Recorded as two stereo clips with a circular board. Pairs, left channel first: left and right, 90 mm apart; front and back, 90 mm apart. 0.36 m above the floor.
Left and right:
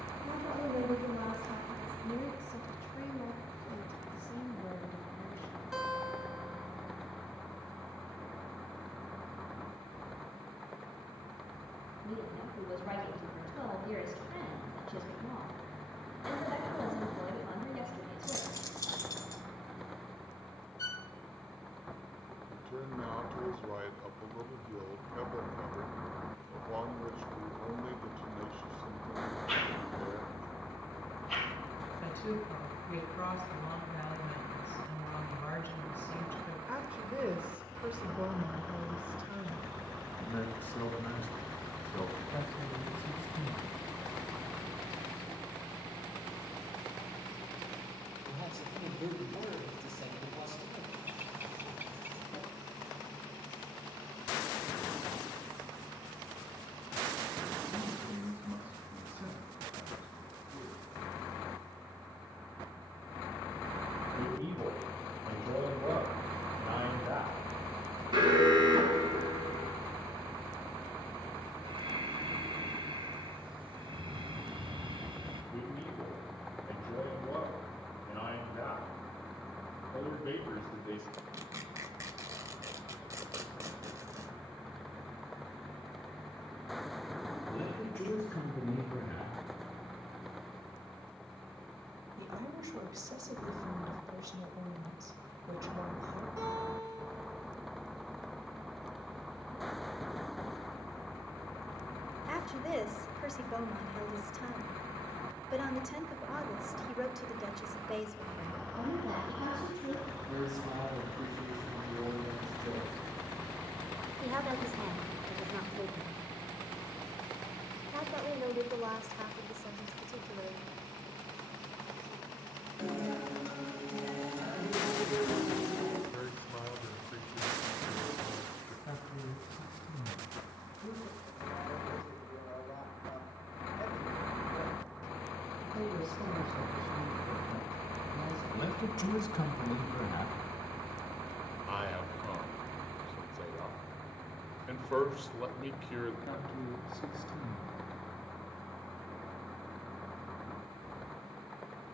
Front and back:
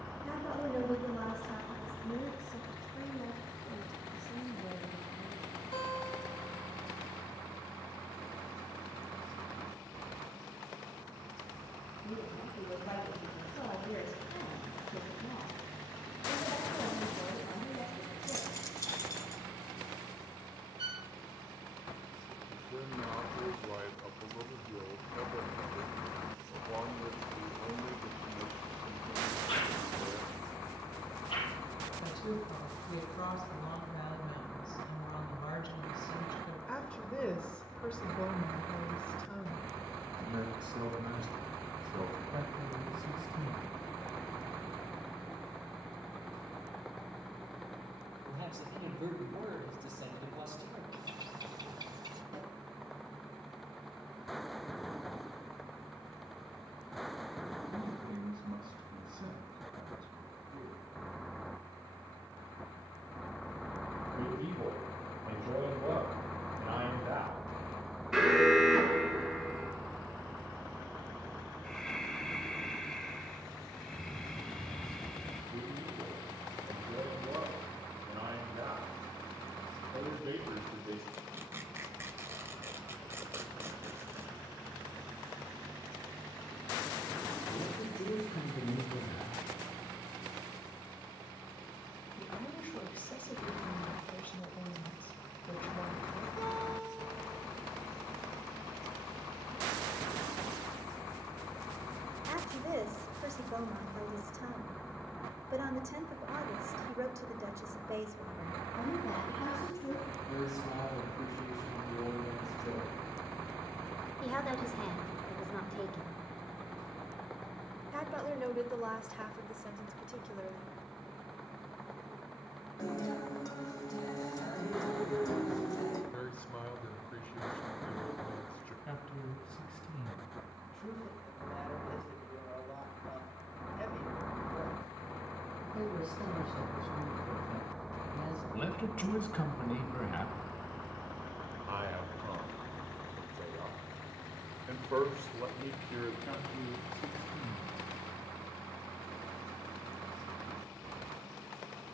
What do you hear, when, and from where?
0.2 s a woman speaking: 85° right, 5 m; by 1.9 s 75° right, 5 m
2.0 s a woman speaking: 25° left, 3 m
5.7 s a guitar: 5° right, 3 m
12.0 s a woman speaking: 10° right, 3 m
18.2 s keys jangling: 45° left, 1.3 m
20.8 s a violin: 150° left, 0.8 m
22.5 s a man speaking: 135° right, 0.8 m
29.5 s a whoosh: straight ahead, 5.5 m
32.0 s a woman speaking: 25° left, 4 m
36.7 s a woman speaking: 50° right, 1.2 m
40.2 s a man speaking: 155° left, 3.5 m
42.3 s a man speaking: 155° left, 6 m
48.3 s a man speaking: 145° right, 9.5 m
50.9 s a bird: 155° right, 1.1 m
52.3 s a snare drum: 155° left, 3.5 m
57.7 s a man speaking: 155° right, 4 m
64.2 s a man speaking: 135° right, 2 m
68.1 s an alarm: 95° right, 4 m
71.6 s breathing: 85° right, 2 m
75.5 s a man speaking: 160° left, 4.5 m
81.1 s tearing paper: 130° right, 0.9 m
87.5 s a man speaking: 15° left, 5 m
92.2 s a woman speaking: 65° right, 2.0 m
96.4 s a guitar: 35° right, 9.5 m
102.3 s a woman speaking: 170° right, 1.1 m
108.8 s a woman speaking: 45° right, 8.5 m
110.3 s a man speaking: 45° right, 9.5 m
114.2 s a woman speaking: 65° right, 1.0 m
117.9 s a woman speaking: 110° right, 0.9 m
122.8 s a guitar: 25° right, 2 m
126.1 s a man speaking: 55° left, 1.0 m
128.8 s a man speaking: 80° left, 2.5 m
130.7 s a man speaking: 85° left, 2.0 m
135.6 s a woman speaking: 110° right, 2 m
138.5 s a man speaking: 70° left, 1.7 m
141.7 s a man speaking: straight behind, 1.0 m
146.2 s a man speaking: 65° left, 2 m